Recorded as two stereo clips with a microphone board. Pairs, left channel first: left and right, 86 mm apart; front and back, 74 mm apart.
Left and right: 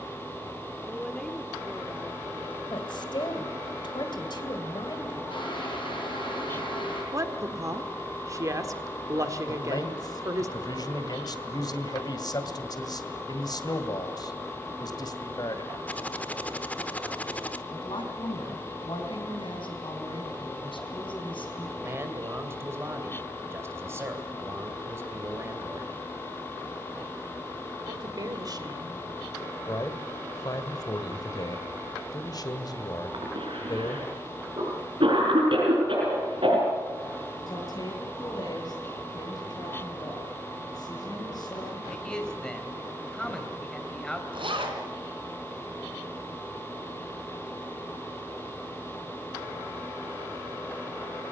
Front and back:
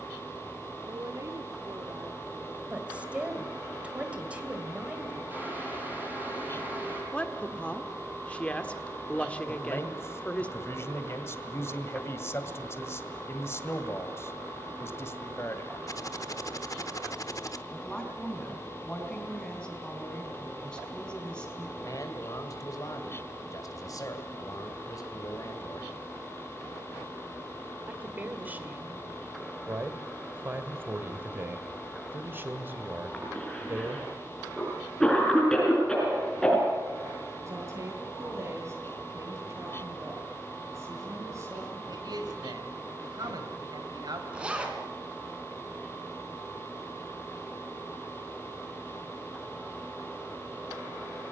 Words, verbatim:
But still, twenty-two and nine. What, Papa? She asked, blushing again. For his provision against using heavy substances in the snowballs was disregarded. The black woman, wiping her hands upon the window, was closing his feet. And belongs to his lodge, just as a serf belongs to his real landlord. I could bear the shame. Right? Five and forty with a day. Thirty shillings a yard. There.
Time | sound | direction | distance
0.8 | a woman speaking | 170° left | 1.1 m
2.7 | a woman speaking | 110° left | 2.5 m
5.3 | boiling | 115° left | 9 m
7.1 | a woman speaking | 65° right | 1.5 m
9.5 | a man speaking | 55° left | 2 m
15.9 | typing on a keyboard | 25° left | 0.9 m
17.7 | a woman speaking | 80° left | 5 m
21.8 | a man speaking | 30° right | 2.5 m
27.9 | a woman speaking | 115° right | 2 m
29.7 | a man speaking | 125° left | 2 m
33.1 | a cough | 80° right | 5.5 m
37.5 | a woman speaking | 130° left | 8.5 m
41.9 | a man speaking | 170° left | 3 m
44.3 | a zipper | 105° right | 3 m